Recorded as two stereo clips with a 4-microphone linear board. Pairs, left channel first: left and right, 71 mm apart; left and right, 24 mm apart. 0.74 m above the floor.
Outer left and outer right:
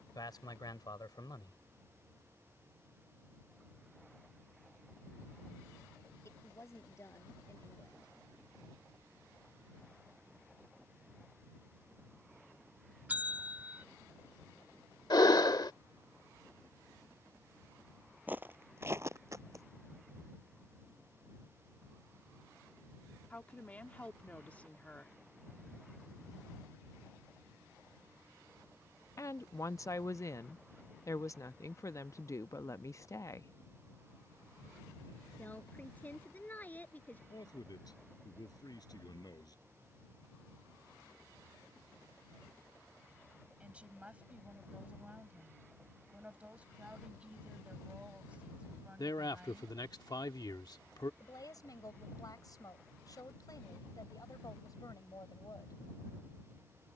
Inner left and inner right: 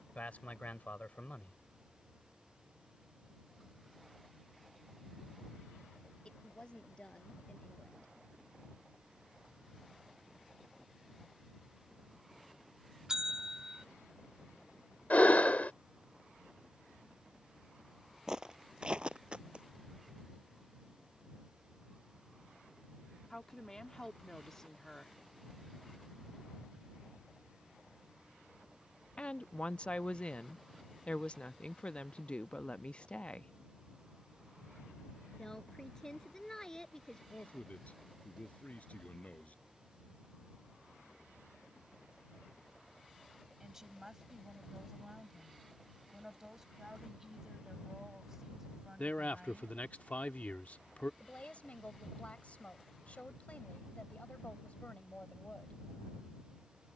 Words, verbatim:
to ask my grandfather for money. It wasn't done in England. How can a man help noticing her? And once I was in, there was nothing for them to do but let me stay. Don't pretend to deny it, because... Off with it. It will freeze to your nose. And she must be one of those around him. One of those crowding either the row of seats in front Thereafter, for the next five years... Per the blaze mingled with black smoke, showed plainly that the other boat was burning more than wood.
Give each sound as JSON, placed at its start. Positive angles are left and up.
{"t": 0.1, "sound": "a man speaking", "side_deg": 70}
{"t": 6.2, "sound": "a woman speaking", "side_deg": 40}
{"t": 13.1, "sound": "a bell", "side_deg": -25}
{"t": 15.1, "sound": "breathing", "side_deg": 85}
{"t": 18.3, "sound": "footsteps", "side_deg": -25}
{"t": 23.3, "sound": "a woman speaking", "side_deg": 20}
{"t": 29.2, "sound": "a woman speaking", "side_deg": 50}
{"t": 35.4, "sound": "a woman speaking", "side_deg": 25}
{"t": 37.3, "sound": "a man speaking", "side_deg": 65}
{"t": 43.6, "sound": "a woman speaking", "side_deg": -15}
{"t": 49.0, "sound": "a man speaking", "side_deg": 70}
{"t": 51.2, "sound": "a woman speaking", "side_deg": 60}